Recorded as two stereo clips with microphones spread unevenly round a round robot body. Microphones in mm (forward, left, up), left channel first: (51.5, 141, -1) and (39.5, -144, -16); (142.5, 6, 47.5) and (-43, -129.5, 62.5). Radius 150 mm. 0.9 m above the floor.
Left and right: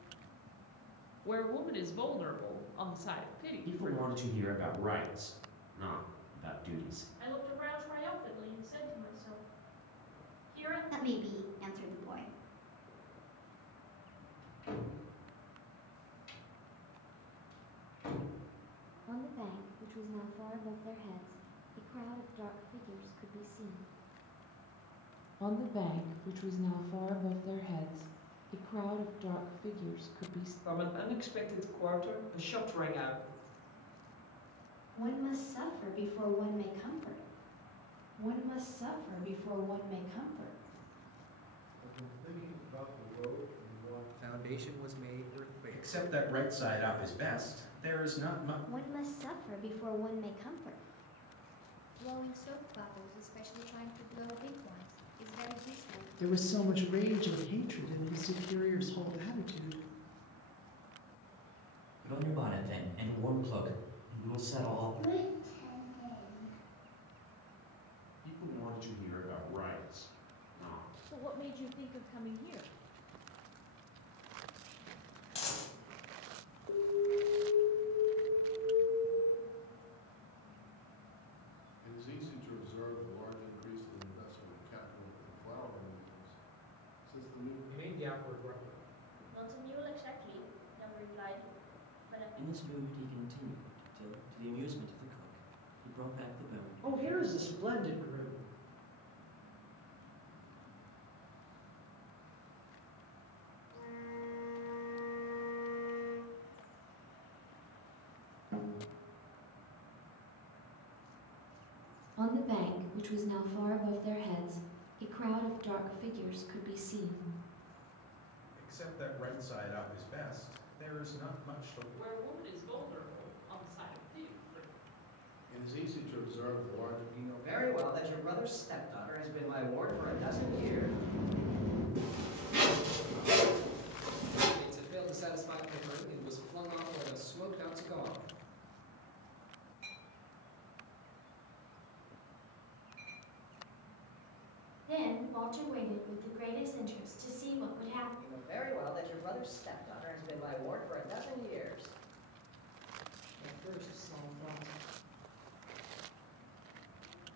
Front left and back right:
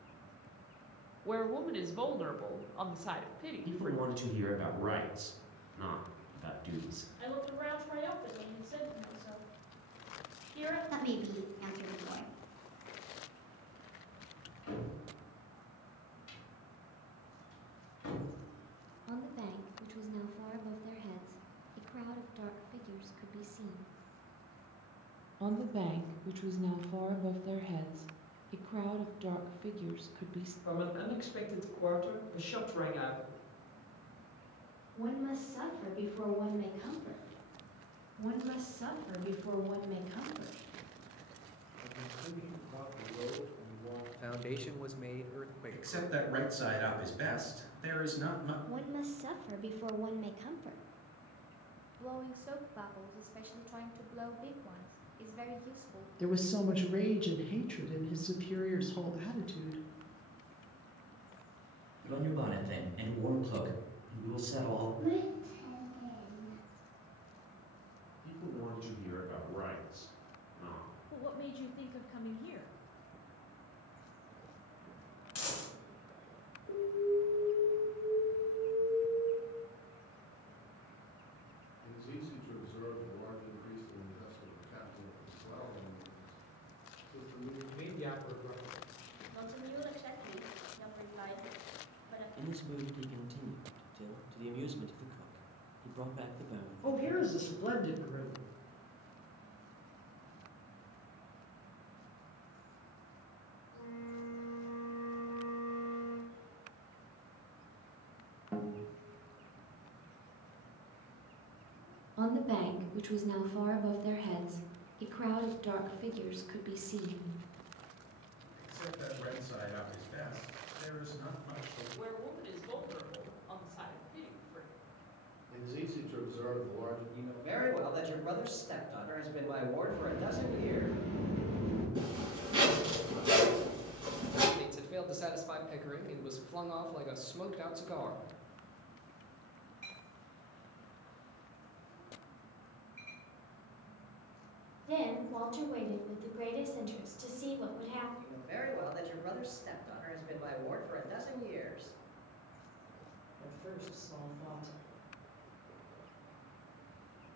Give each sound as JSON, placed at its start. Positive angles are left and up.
{"t": 1.2, "sound": "a woman speaking", "azimuth_deg": 125, "distance_m": 0.7}
{"t": 3.6, "sound": "a man speaking", "azimuth_deg": -140, "distance_m": 1.6}
{"t": 7.2, "sound": "a woman speaking", "azimuth_deg": -80, "distance_m": 3.0}
{"t": 10.9, "sound": "a woman speaking", "azimuth_deg": -130, "distance_m": 0.9}
{"t": 14.4, "sound": "a cupboard door", "azimuth_deg": 30, "distance_m": 2.5}
{"t": 19.1, "sound": "a woman speaking", "azimuth_deg": -170, "distance_m": 0.6}
{"t": 25.4, "sound": "a woman speaking", "azimuth_deg": 160, "distance_m": 0.6}
{"t": 30.6, "sound": "a woman speaking", "azimuth_deg": 55, "distance_m": 1.5}
{"t": 35.0, "sound": "a woman speaking", "azimuth_deg": 120, "distance_m": 1.9}
{"t": 38.2, "sound": "a woman speaking", "azimuth_deg": -160, "distance_m": 1.3}
{"t": 41.8, "sound": "a man speaking", "azimuth_deg": -65, "distance_m": 1.5}
{"t": 44.1, "sound": "a man speaking", "azimuth_deg": -45, "distance_m": 0.7}
{"t": 45.7, "sound": "a man speaking", "azimuth_deg": -125, "distance_m": 1.8}
{"t": 48.7, "sound": "a woman speaking", "azimuth_deg": 180, "distance_m": 0.6}
{"t": 52.0, "sound": "a woman speaking", "azimuth_deg": 135, "distance_m": 0.7}
{"t": 56.2, "sound": "a woman speaking", "azimuth_deg": 115, "distance_m": 0.9}
{"t": 62.0, "sound": "a man speaking", "azimuth_deg": -110, "distance_m": 2.5}
{"t": 65.0, "sound": "a child speaking", "azimuth_deg": 160, "distance_m": 1.1}
{"t": 68.2, "sound": "a man speaking", "azimuth_deg": 100, "distance_m": 1.3}
{"t": 71.1, "sound": "a woman speaking", "azimuth_deg": 10, "distance_m": 0.5}
{"t": 75.3, "sound": "a dropped coin", "azimuth_deg": 20, "distance_m": 2.0}
{"t": 76.7, "sound": "an alarm", "azimuth_deg": 60, "distance_m": 0.8}
{"t": 81.8, "sound": "a man speaking", "azimuth_deg": 90, "distance_m": 1.8}
{"t": 87.7, "sound": "a man speaking", "azimuth_deg": -25, "distance_m": 2.0}
{"t": 89.3, "sound": "a woman speaking", "azimuth_deg": -145, "distance_m": 1.2}
{"t": 92.4, "sound": "a man speaking", "azimuth_deg": -80, "distance_m": 1.0}
{"t": 96.8, "sound": "a woman speaking", "azimuth_deg": -20, "distance_m": 1.5}
{"t": 103.7, "sound": "a flute", "azimuth_deg": 70, "distance_m": 1.0}
{"t": 108.5, "sound": "a guitar", "azimuth_deg": -60, "distance_m": 1.3}
{"t": 112.2, "sound": "a woman speaking", "azimuth_deg": -130, "distance_m": 1.2}
{"t": 118.6, "sound": "a man speaking", "azimuth_deg": 10, "distance_m": 2.0}
{"t": 122.0, "sound": "a woman speaking", "azimuth_deg": -50, "distance_m": 3.0}
{"t": 125.5, "sound": "a man speaking", "azimuth_deg": 135, "distance_m": 1.4}
{"t": 127.1, "sound": "a man speaking", "azimuth_deg": -80, "distance_m": 2.5}
{"t": 129.9, "sound": "a sliding door", "azimuth_deg": -80, "distance_m": 2.5}
{"t": 131.9, "sound": "a zipper", "azimuth_deg": -75, "distance_m": 3.0}
{"t": 134.6, "sound": "a man speaking", "azimuth_deg": -55, "distance_m": 1.6}
{"t": 139.8, "sound": "a clink", "azimuth_deg": -85, "distance_m": 3.5}
{"t": 144.9, "sound": "a woman speaking", "azimuth_deg": -80, "distance_m": 3.0}
{"t": 148.2, "sound": "a man speaking", "azimuth_deg": 165, "distance_m": 1.2}
{"t": 153.4, "sound": "a woman speaking", "azimuth_deg": -60, "distance_m": 2.5}